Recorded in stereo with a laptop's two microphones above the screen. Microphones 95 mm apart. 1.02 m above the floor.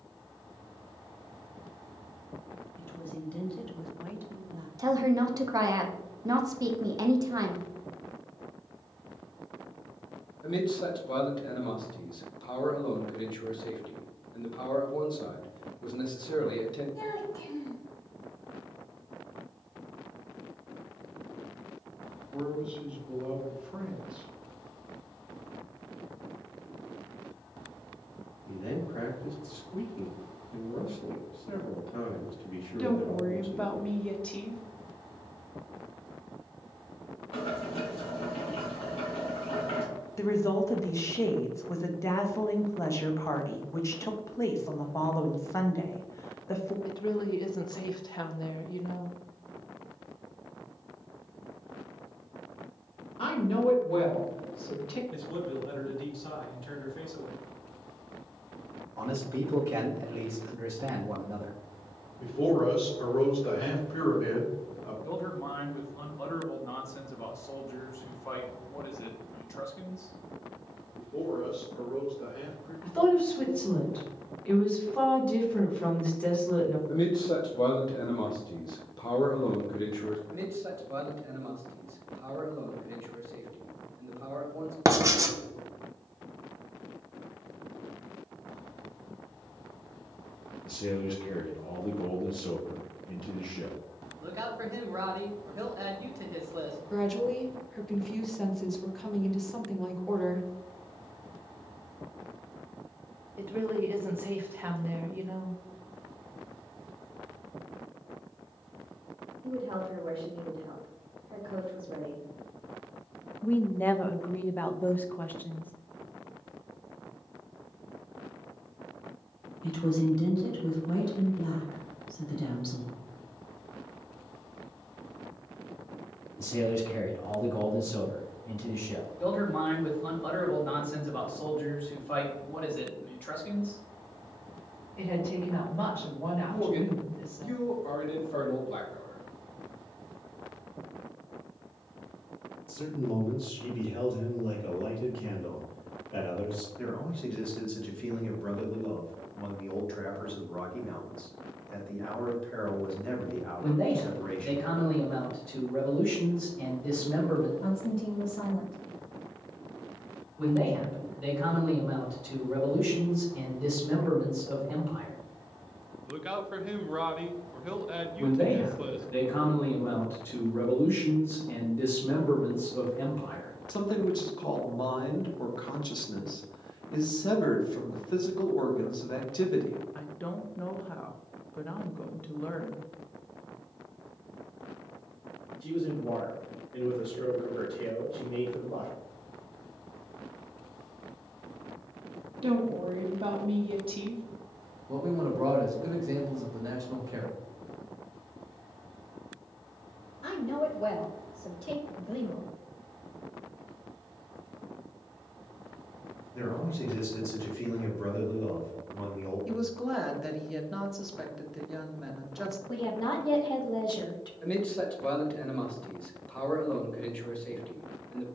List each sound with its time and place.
2.8 s a woman speaking: 25° left (ahead or behind), 1.6 m; by 4.7 s 55° right (ahead or behind), 0.7 m
4.8 s a woman speaking: 40° right (ahead or behind), 0.7 m
10.4 s a man speaking: 50° left (ahead or behind), 0.8 m
16.9 s a child speaking: 35° left (ahead or behind), 2.0 m
22.3 s a man speaking: 10° right (ahead or behind), 1.0 m
28.4 s a man speaking: 85° left, 2 m
32.8 s a woman speaking: 10° left (ahead or behind), 1.0 m
37.3 s boiling: 80° left, 1.8 m
40.2 s a woman speaking: 30° left (ahead or behind), 0.9 m
46.9 s a woman speaking: 45° left (ahead or behind), 0.6 m
53.2 s a woman speaking: 70° left (ahead or behind), 1.4 m
55.1 s a man speaking: 70° left (ahead or behind), 2 m
59.0 s a man speaking: 30° right (ahead or behind), 0.8 m
62.2 s a man speaking: 80° left, 2 m
65.0 s a man speaking: 30° left (ahead or behind), 0.9 m
70.9 s a man speaking: 60° left (ahead or behind), 1.3 m
72.8 s a woman speaking: 15° left (ahead or behind), 1.1 m
76.9 s a man speaking: 45° left (ahead or behind), 0.5 m
80.3 s a man speaking: 30° right (ahead or behind), 1.3 m
84.8 s writing: 35° right (ahead or behind), 0.6 m
90.7 s a man speaking: 55° left (ahead or behind), 0.6 m
94.2 s a man speaking: 30° right (ahead or behind), 1.0 m
96.9 s a woman speaking: 5° left (ahead or behind), 0.7 m
103.4 s a woman speaking: 20° right (ahead or behind), 0.7 m
109.4 s a woman speaking: 65° right (ahead or behind), 1.5 m
113.4 s a woman speaking: 20° left (ahead or behind), 0.6 m
119.6 s a woman speaking: 50° left (ahead or behind), 2 m
126.4 s a man speaking: 35° left (ahead or behind), 2 m
129.2 s a man speaking: 20° left (ahead or behind), 1.2 m
135.0 s a woman speaking: 25° left (ahead or behind), 1.7 m
136.5 s a man speaking: 75° left (ahead or behind), 1.8 m
142.7 s a man speaking: 75° left (ahead or behind), 1.9 m
146.8 s a man speaking: 10° left (ahead or behind), 1.1 m
153.6 s a man speaking: 5° left (ahead or behind), 1.2 m
157.6 s a woman speaking: 70° left (ahead or behind), 1.0 m
160.4 s a man speaking: 20° right (ahead or behind), 2.0 m
166.1 s a man speaking: 10° right (ahead or behind), 0.7 m
168.2 s a man speaking: 25° left (ahead or behind), 0.9 m
173.7 s a man speaking: 50° left (ahead or behind), 0.9 m
179.9 s a woman speaking: 15° left (ahead or behind), 0.7 m
185.6 s a man speaking: 70° left (ahead or behind), 2 m
192.4 s a woman speaking: 70° right (ahead or behind), 1.0 m
194.9 s a man speaking: 40° right (ahead or behind), 1.0 m
200.2 s a woman speaking: 80° left, 2 m
206.3 s a man speaking: 30° left (ahead or behind), 1.5 m
209.5 s a woman speaking: 5° right (ahead or behind), 1.0 m
212.7 s a woman speaking: 50° left (ahead or behind), 1.2 m
214.4 s a man speaking: 15° left (ahead or behind), 1.3 m